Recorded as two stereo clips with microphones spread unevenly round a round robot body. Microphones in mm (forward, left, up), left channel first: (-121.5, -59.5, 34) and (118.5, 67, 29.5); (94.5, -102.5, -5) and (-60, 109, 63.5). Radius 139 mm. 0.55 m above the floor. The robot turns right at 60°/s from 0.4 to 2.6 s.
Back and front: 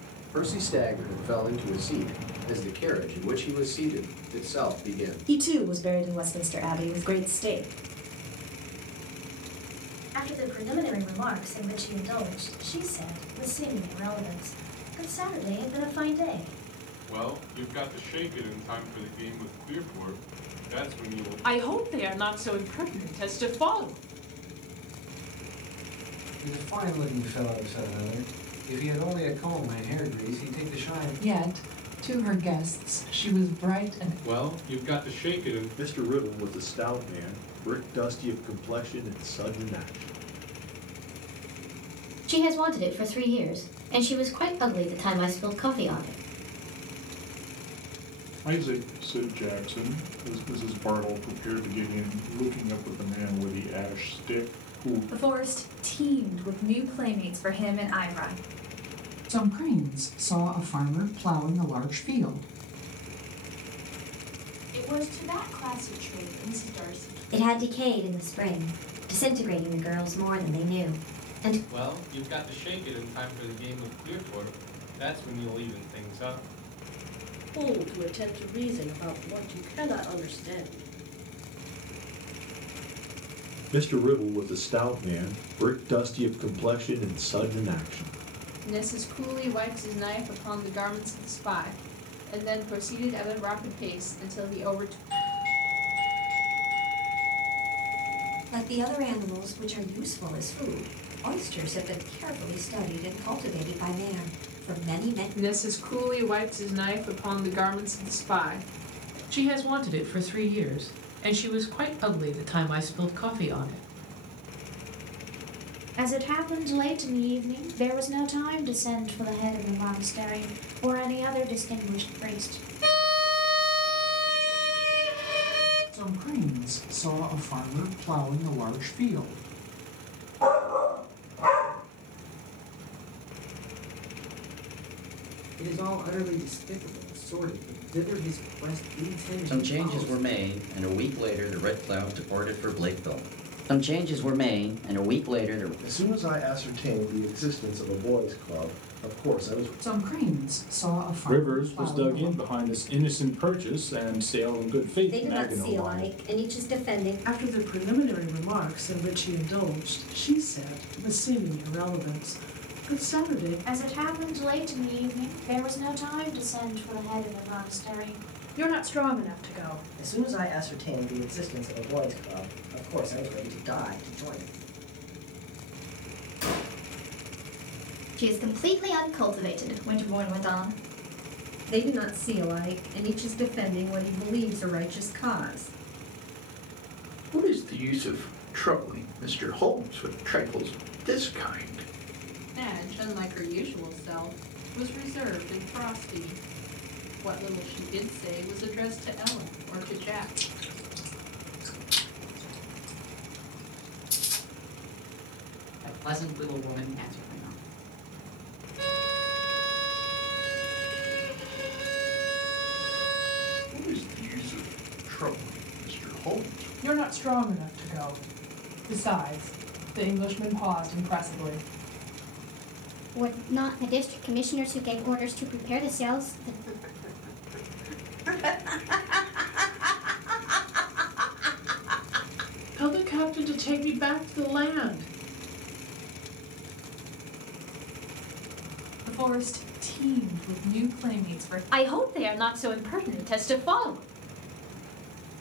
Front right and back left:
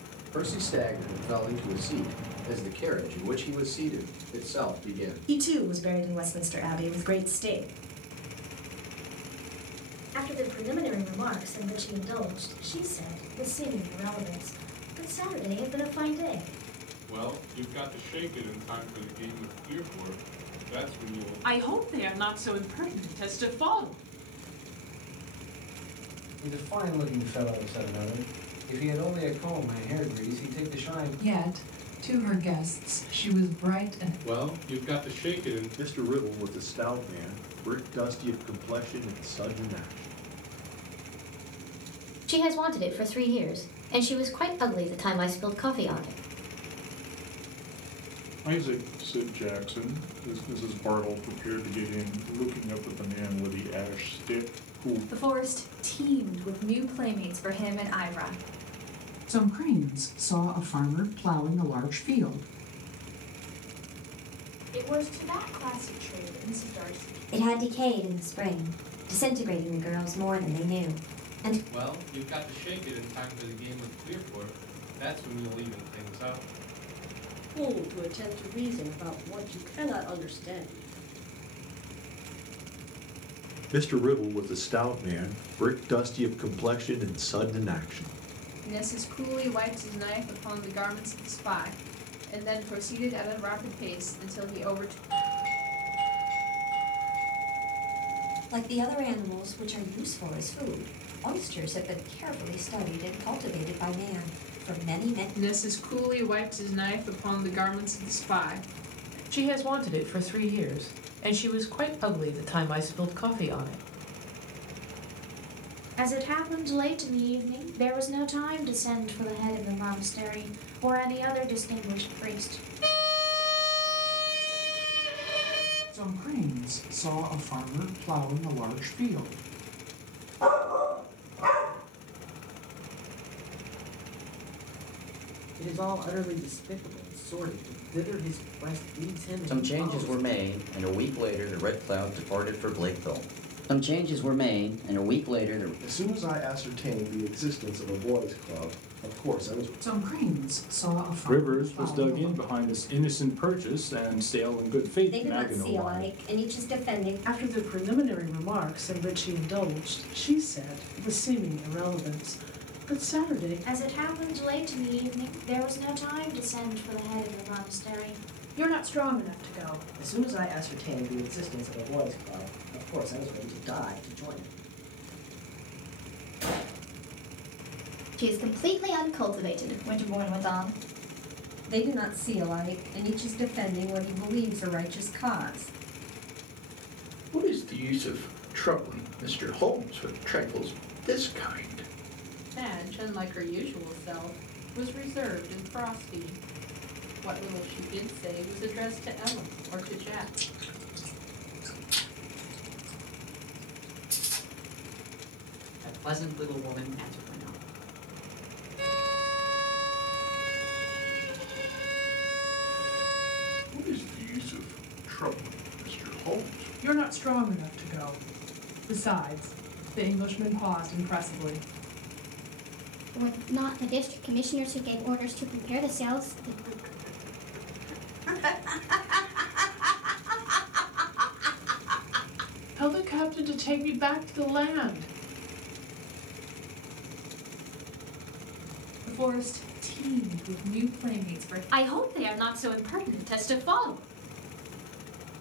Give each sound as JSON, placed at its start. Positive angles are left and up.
{"t": 0.3, "sound": "a man speaking", "azimuth_deg": 70, "distance_m": 1.5}
{"t": 5.3, "sound": "a woman speaking", "azimuth_deg": 90, "distance_m": 0.9}
{"t": 10.1, "sound": "a woman speaking", "azimuth_deg": -100, "distance_m": 2.0}
{"t": 17.1, "sound": "a man speaking", "azimuth_deg": -160, "distance_m": 1.5}
{"t": 21.4, "sound": "a woman speaking", "azimuth_deg": 120, "distance_m": 0.7}
{"t": 26.4, "sound": "a man speaking", "azimuth_deg": -145, "distance_m": 2.0}
{"t": 31.2, "sound": "a woman speaking", "azimuth_deg": 100, "distance_m": 1.3}
{"t": 34.2, "sound": "a man speaking", "azimuth_deg": -130, "distance_m": 1.8}
{"t": 35.8, "sound": "a man speaking", "azimuth_deg": -175, "distance_m": 0.9}
{"t": 42.3, "sound": "a woman speaking", "azimuth_deg": -20, "distance_m": 0.9}
{"t": 48.4, "sound": "a man speaking", "azimuth_deg": -85, "distance_m": 0.9}
{"t": 55.1, "sound": "a woman speaking", "azimuth_deg": -70, "distance_m": 1.3}
{"t": 59.3, "sound": "a woman speaking", "azimuth_deg": -45, "distance_m": 1.2}
{"t": 64.7, "sound": "a woman speaking", "azimuth_deg": -150, "distance_m": 2.0}
{"t": 67.3, "sound": "a woman speaking", "azimuth_deg": -120, "distance_m": 1.1}
{"t": 71.7, "sound": "a man speaking", "azimuth_deg": -175, "distance_m": 1.3}
{"t": 77.5, "sound": "a woman speaking", "azimuth_deg": -125, "distance_m": 1.0}
{"t": 83.7, "sound": "a man speaking", "azimuth_deg": 0, "distance_m": 0.6}
{"t": 88.7, "sound": "a woman speaking", "azimuth_deg": -85, "distance_m": 0.7}
{"t": 95.1, "sound": "a doorbell", "azimuth_deg": -105, "distance_m": 2.5}
{"t": 98.5, "sound": "a woman speaking", "azimuth_deg": -20, "distance_m": 1.3}
{"t": 105.3, "sound": "a woman speaking", "azimuth_deg": -50, "distance_m": 1.1}
{"t": 109.3, "sound": "a woman speaking", "azimuth_deg": 5, "distance_m": 0.8}
{"t": 116.0, "sound": "a woman speaking", "azimuth_deg": 70, "distance_m": 0.8}
{"t": 122.8, "sound": "a violin", "azimuth_deg": -95, "distance_m": 1.6}
{"t": 125.9, "sound": "a woman speaking", "azimuth_deg": -140, "distance_m": 1.5}
{"t": 130.4, "sound": "a shout", "azimuth_deg": -85, "distance_m": 1.1}
{"t": 135.6, "sound": "a man speaking", "azimuth_deg": -125, "distance_m": 1.6}
{"t": 139.5, "sound": "a man speaking", "azimuth_deg": 0, "distance_m": 0.7}
{"t": 143.7, "sound": "a man speaking", "azimuth_deg": -55, "distance_m": 0.6}
{"t": 145.8, "sound": "a man speaking", "azimuth_deg": -125, "distance_m": 1.0}
{"t": 149.8, "sound": "a woman speaking", "azimuth_deg": 110, "distance_m": 1.2}
{"t": 151.3, "sound": "a man speaking", "azimuth_deg": -25, "distance_m": 0.7}
{"t": 155.1, "sound": "a woman speaking", "azimuth_deg": -100, "distance_m": 1.4}
{"t": 157.2, "sound": "a woman speaking", "azimuth_deg": -130, "distance_m": 1.7}
{"t": 163.7, "sound": "a woman speaking", "azimuth_deg": -50, "distance_m": 1.6}
{"t": 168.6, "sound": "a woman speaking", "azimuth_deg": -150, "distance_m": 1.2}
{"t": 170.0, "sound": "a man speaking", "azimuth_deg": -100, "distance_m": 1.8}
{"t": 176.4, "sound": "a gunshot", "azimuth_deg": -160, "distance_m": 1.3}
{"t": 178.2, "sound": "a woman speaking", "azimuth_deg": -110, "distance_m": 1.1}
{"t": 181.7, "sound": "a woman speaking", "azimuth_deg": 45, "distance_m": 1.0}
{"t": 187.3, "sound": "a man speaking", "azimuth_deg": -65, "distance_m": 1.3}
{"t": 192.6, "sound": "a woman speaking", "azimuth_deg": -140, "distance_m": 1.5}
{"t": 199.3, "sound": "chewing", "azimuth_deg": -145, "distance_m": 1.2}
{"t": 205.8, "sound": "a man speaking", "azimuth_deg": -105, "distance_m": 2.0}
{"t": 208.8, "sound": "a violin", "azimuth_deg": 65, "distance_m": 0.5}
{"t": 213.7, "sound": "a man speaking", "azimuth_deg": -75, "distance_m": 1.3}
{"t": 216.8, "sound": "a woman speaking", "azimuth_deg": -40, "distance_m": 1.3}
{"t": 223.2, "sound": "a woman speaking", "azimuth_deg": -165, "distance_m": 0.7}
{"t": 226.7, "sound": "laughter", "azimuth_deg": 110, "distance_m": 1.0}
{"t": 232.8, "sound": "a woman speaking", "azimuth_deg": 125, "distance_m": 1.0}
{"t": 239.1, "sound": "a woman speaking", "azimuth_deg": -170, "distance_m": 1.5}
{"t": 241.7, "sound": "a woman speaking", "azimuth_deg": 110, "distance_m": 0.8}